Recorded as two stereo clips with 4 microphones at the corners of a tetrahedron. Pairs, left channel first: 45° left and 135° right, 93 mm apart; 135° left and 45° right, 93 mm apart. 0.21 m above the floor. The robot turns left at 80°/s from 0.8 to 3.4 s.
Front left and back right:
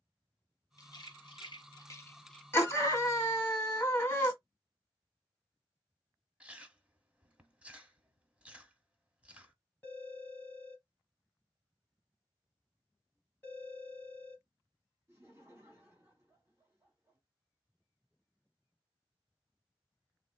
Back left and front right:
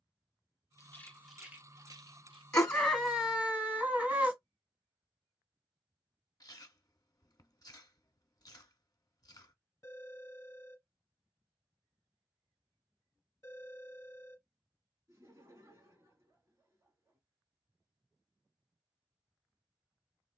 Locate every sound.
0.8 s a rattle: 85° left, 0.8 m; by 2.4 s 45° right, 0.8 m
2.5 s a scream: 70° left, 1.1 m; by 4.3 s straight ahead, 1.1 m
6.4 s chewing: 155° left, 0.8 m
9.8 s a phone ringing: 105° left, 1.0 m
15.1 s laughter: 85° right, 2.5 m